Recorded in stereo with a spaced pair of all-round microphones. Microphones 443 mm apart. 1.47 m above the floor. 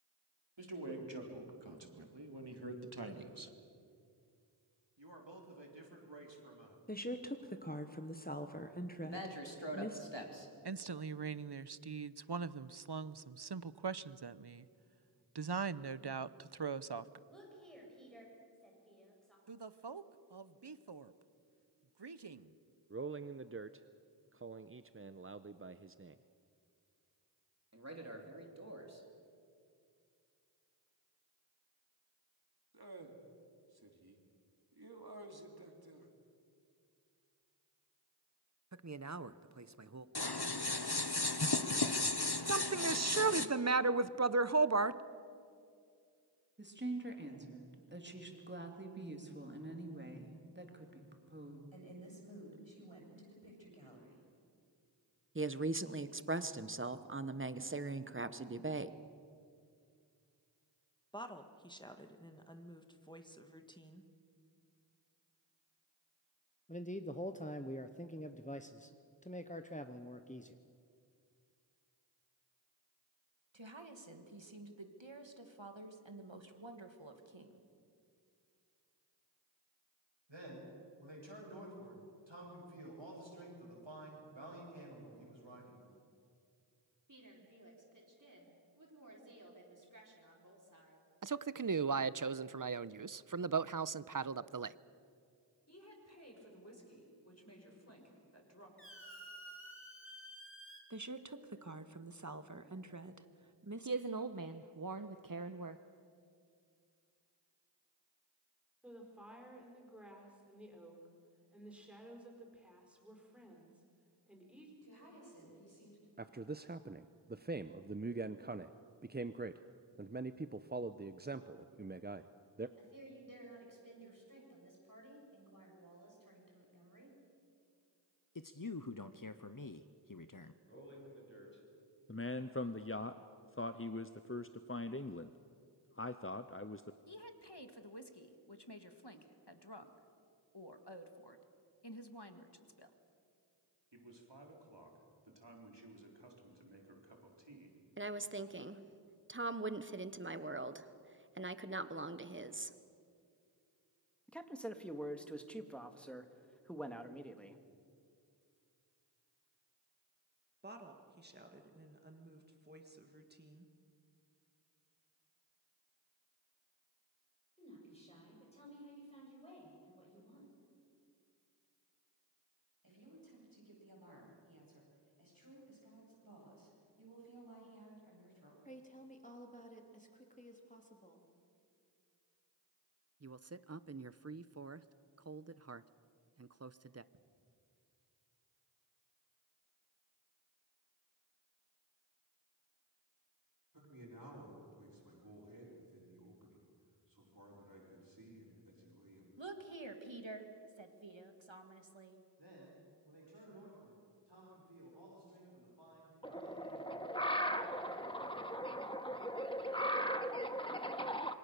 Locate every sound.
0.6 s a man speaking: 75° right (ahead or behind), 4 m; by 3.5 s 45° right (ahead or behind), 1.5 m
5.0 s a man speaking: 75° right (ahead or behind), 3.5 m
6.9 s a woman speaking: 20° left (ahead or behind), 1.1 m
9.0 s a man speaking: 70° left (ahead or behind), 3.5 m
10.7 s a woman speaking: 60° right (ahead or behind), 0.7 m
17.3 s a woman speaking: centre (ahead or behind), 7 m
19.5 s a woman speaking: 65° right (ahead or behind), 0.8 m
22.9 s a man speaking: 30° right (ahead or behind), 0.5 m
27.7 s a man speaking: 35° right (ahead or behind), 3.5 m
32.7 s a man speaking: 55° right (ahead or behind), 2.5 m
38.7 s a man speaking: 40° right (ahead or behind), 0.8 m
40.1 s scissors: 60° left (ahead or behind), 0.9 m
42.5 s a woman speaking: 35° right (ahead or behind), 0.7 m
46.6 s a woman speaking: 25° right (ahead or behind), 3 m
51.7 s a woman speaking: 90° right, 7.5 m
55.4 s a woman speaking: 30° right (ahead or behind), 0.9 m
61.1 s a woman speaking: 10° left (ahead or behind), 1.6 m
66.7 s a man speaking: 15° left (ahead or behind), 0.8 m
73.5 s a woman speaking: 80° right, 2 m
80.3 s a man speaking: 75° right (ahead or behind), 8 m
87.1 s a woman speaking: 45° right (ahead or behind), 3.5 m
91.2 s a man speaking: 45° right (ahead or behind), 0.6 m
95.7 s a woman speaking: 35° left (ahead or behind), 5.5 m
98.8 s a squeak: 30° left (ahead or behind), 3.5 m
100.9 s a woman speaking: 40° right (ahead or behind), 1.3 m
103.8 s a woman speaking: 45° right (ahead or behind), 0.8 m
108.8 s a woman speaking: 5° right (ahead or behind), 5 m
114.8 s a woman speaking: 60° left (ahead or behind), 6.5 m
116.2 s a man speaking: 20° right (ahead or behind), 0.6 m
122.8 s a woman speaking: 45° right (ahead or behind), 7 m
128.3 s a man speaking: 45° left (ahead or behind), 0.7 m
130.6 s a man speaking: 25° left (ahead or behind), 8 m
132.1 s a man speaking: 30° left (ahead or behind), 0.6 m
137.1 s a woman speaking: 60° left (ahead or behind), 1.8 m
143.9 s a man speaking: 70° right (ahead or behind), 4 m
148.0 s a woman speaking: 25° right (ahead or behind), 1.1 m
154.3 s a man speaking: 5° left (ahead or behind), 1.6 m
160.6 s a woman speaking: 20° right (ahead or behind), 1.7 m
167.6 s a woman speaking: 15° left (ahead or behind), 8.5 m
172.8 s a woman speaking: 50° right (ahead or behind), 9.5 m
178.6 s a woman speaking: 15° left (ahead or behind), 3 m
183.2 s a man speaking: 35° right (ahead or behind), 0.7 m
187.1 s ticking: 85° right, 1.8 m
193.7 s a man speaking: 50° right (ahead or behind), 4 m
199.4 s a woman speaking: 80° right, 2 m
202.4 s a man speaking: 65° right (ahead or behind), 4.5 m
206.2 s a bird: 10° left (ahead or behind), 0.9 m